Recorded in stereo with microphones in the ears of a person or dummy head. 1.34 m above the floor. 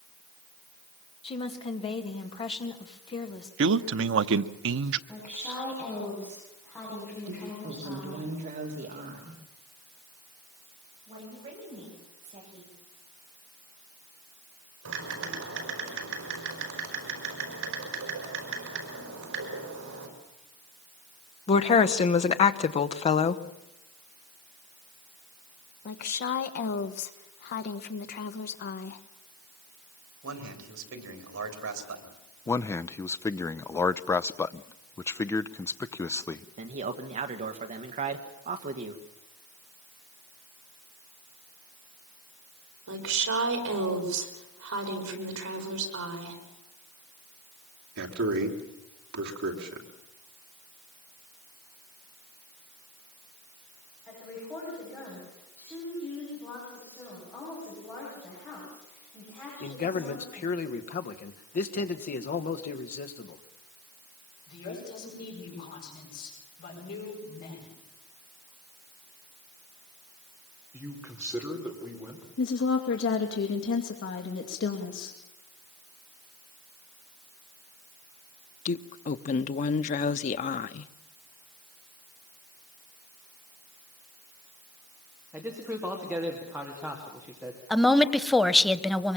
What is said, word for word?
She must convey the impression of fearlessness. She looked to me like an angel. Like shy elves hiding through the tiny one drowsy arm. What are you bringing me, said he. Lord Harriston was an active old fellow. Like shy elves hiding from the traveler's eye. One hand he was figuring a large brass button. One hand he was figuring a large brass button, which figured conspicuously. Then he opened the outer door for them and cried, "Off with you." Like shy elves hiding from the traveler's eye. Chapter eight, Prescription. At the report of the gun, two huge blocks of stone, almost as large as a house, in governments purely Republican, this tendency is almost irresistible. The earth doesn't need new continents, but new men. Do you consider that we went? Missus Lawford's attitude intensified in its stillness. Duke opened one drowsy eye. I disapprove altogether of the potted toss, what she said. A moment before, she had been a woman.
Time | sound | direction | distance
1.2 | a woman speaking | 30° left (ahead or behind) | 2 m
3.6 | a man speaking | 70° right (ahead or behind) | 0.7 m
5.1 | a woman speaking | 5° left (ahead or behind) | 8 m
7.2 | a woman speaking | 50° right (ahead or behind) | 2.5 m
11.1 | a woman speaking | 30° right (ahead or behind) | 8.5 m
14.8 | typing on a keyboard | 80° right | 4.5 m
21.5 | a woman speaking | 35° left (ahead or behind) | 1.2 m
25.9 | a woman speaking | 55° left (ahead or behind) | 1.2 m
30.2 | a man speaking | 85° right | 3.5 m
32.5 | a man speaking | 15° left (ahead or behind) | 0.6 m
36.6 | a man speaking | 45° right (ahead or behind) | 1.6 m
42.9 | a woman speaking | 80° right | 4.5 m
48.0 | a man speaking | 70° right (ahead or behind) | 3 m
54.1 | a woman speaking | 10° left (ahead or behind) | 9.5 m
59.6 | a man speaking | 45° left (ahead or behind) | 1.6 m
64.5 | a woman speaking | 50° left (ahead or behind) | 8.5 m
70.7 | a man speaking | 10° right (ahead or behind) | 4 m
72.4 | a woman speaking | 65° left (ahead or behind) | 2.5 m
78.7 | a woman speaking | 40° left (ahead or behind) | 0.7 m
85.3 | a man speaking | 10° right (ahead or behind) | 2.5 m
87.7 | a woman speaking | centre (ahead or behind) | 0.9 m